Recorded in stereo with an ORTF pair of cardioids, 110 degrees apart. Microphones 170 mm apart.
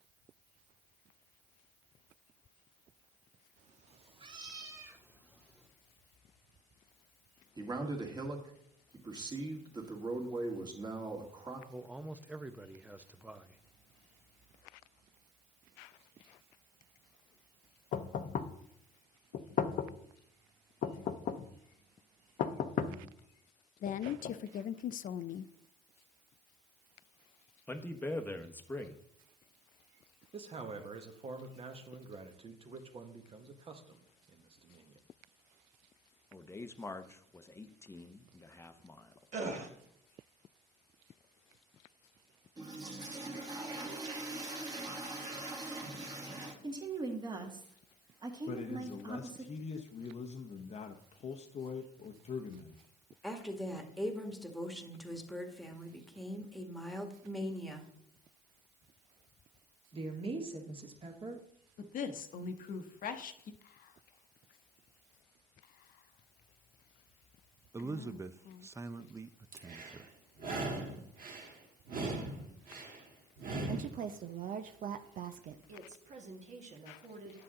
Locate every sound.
3.6 s a cat meowing: 50° right, 0.9 m; by 5.7 s 5° right, 1.7 m
7.6 s a man speaking: 25° right, 2 m
11.7 s a man speaking: 10° right, 0.7 m
17.9 s knocking: 50° left, 0.7 m
23.8 s a woman speaking: 55° left, 0.5 m
27.7 s a man speaking: 10° left, 1.0 m
30.3 s a man speaking: 35° right, 1.4 m
36.3 s a man speaking: 15° left, 0.8 m
39.3 s a gasp: 45° right, 2 m
42.6 s a toilet flushing: 20° right, 1.9 m
46.6 s a woman speaking: 25° right, 1.7 m
48.5 s a man speaking: 40° left, 0.8 m
53.2 s a woman speaking: straight ahead, 1.7 m
59.9 s a woman speaking: 30° right, 1.9 m
61.8 s a woman speaking: 55° left, 1.0 m
63.6 s whispering: 65° left, 0.7 m
67.7 s a man speaking: 15° right, 0.5 m
69.5 s breathing: 55° right, 2 m
73.7 s a woman speaking: 55° right, 0.7 m
75.7 s a woman speaking: 45° right, 1.6 m